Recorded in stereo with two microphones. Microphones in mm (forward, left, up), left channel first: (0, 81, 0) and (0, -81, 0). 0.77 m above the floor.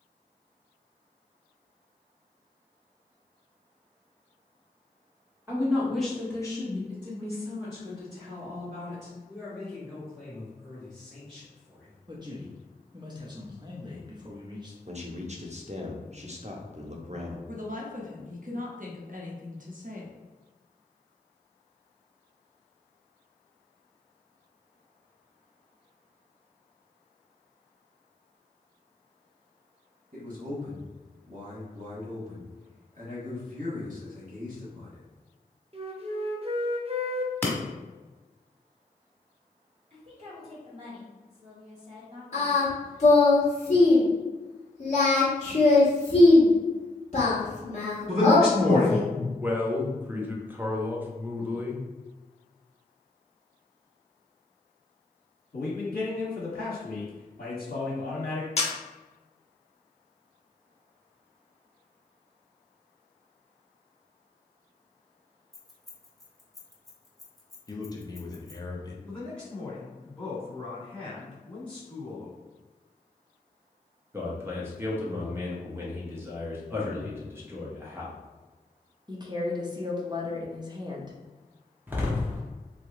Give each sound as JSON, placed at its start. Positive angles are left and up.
{"t": 5.5, "sound": "a woman speaking", "side_deg": -15, "distance_m": 1.8}
{"t": 6.9, "sound": "a woman speaking", "side_deg": -35, "distance_m": 1.7}
{"t": 9.3, "sound": "a man speaking", "side_deg": 5, "distance_m": 1.6}
{"t": 12.1, "sound": "a man speaking", "side_deg": -30, "distance_m": 0.6}
{"t": 14.9, "sound": "a man speaking", "side_deg": -45, "distance_m": 0.6}
{"t": 17.5, "sound": "a woman speaking", "side_deg": -55, "distance_m": 0.6}
{"t": 30.1, "sound": "a man speaking", "side_deg": -55, "distance_m": 1.4}
{"t": 35.7, "sound": "a flute", "side_deg": -40, "distance_m": 0.5}
{"t": 37.4, "sound": "breaking glass", "side_deg": 15, "distance_m": 1.0}
{"t": 39.9, "sound": "a woman speaking", "side_deg": -40, "distance_m": 1.6}
{"t": 42.3, "sound": "singing", "side_deg": 45, "distance_m": 1.5}
{"t": 48.1, "sound": "a man speaking", "side_deg": -35, "distance_m": 1.7}
{"t": 49.4, "sound": "a man speaking", "side_deg": -10, "distance_m": 0.7}
{"t": 55.5, "sound": "a man speaking", "side_deg": 65, "distance_m": 1.2}
{"t": 58.6, "sound": "a camera shutter", "side_deg": 40, "distance_m": 0.6}
{"t": 65.5, "sound": "keys jangling", "side_deg": 0, "distance_m": 0.7}
{"t": 67.7, "sound": "a man speaking", "side_deg": 25, "distance_m": 0.6}
{"t": 69.1, "sound": "a man speaking", "side_deg": 20, "distance_m": 1.2}
{"t": 74.1, "sound": "a man speaking", "side_deg": -15, "distance_m": 0.9}
{"t": 79.1, "sound": "a woman speaking", "side_deg": -25, "distance_m": 0.6}
{"t": 81.9, "sound": "a door slam", "side_deg": -10, "distance_m": 1.0}